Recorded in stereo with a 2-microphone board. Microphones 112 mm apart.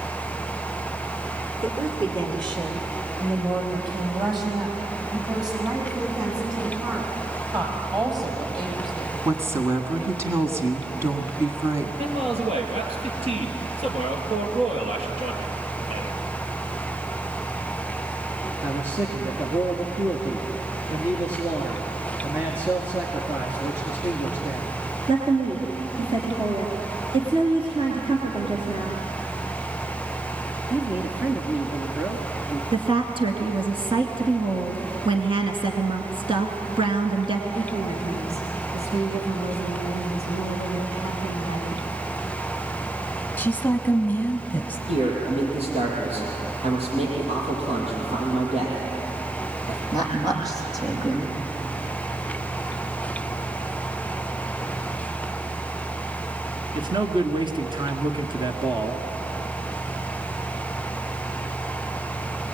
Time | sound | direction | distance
1.6 | a woman speaking | 45° right (ahead or behind) | 4 m
7.5 | a woman speaking | 35° right (ahead or behind) | 6.5 m
9.2 | a woman speaking | 25° right (ahead or behind) | 1.6 m
12.0 | a man speaking | 65° right (ahead or behind) | 3.5 m
18.6 | a man speaking | 20° right (ahead or behind) | 2.5 m
25.1 | a woman speaking | 55° right (ahead or behind) | 2.5 m
30.7 | a woman speaking | 15° right (ahead or behind) | 2.0 m
32.7 | a woman speaking | 50° right (ahead or behind) | 2 m
37.5 | a woman speaking | 65° right (ahead or behind) | 9 m
43.4 | a woman speaking | 15° left (ahead or behind) | 1.1 m
44.9 | a man speaking | 65° right (ahead or behind) | 7 m
49.9 | a woman speaking | 40° right (ahead or behind) | 7 m
56.8 | a man speaking | 45° right (ahead or behind) | 1.8 m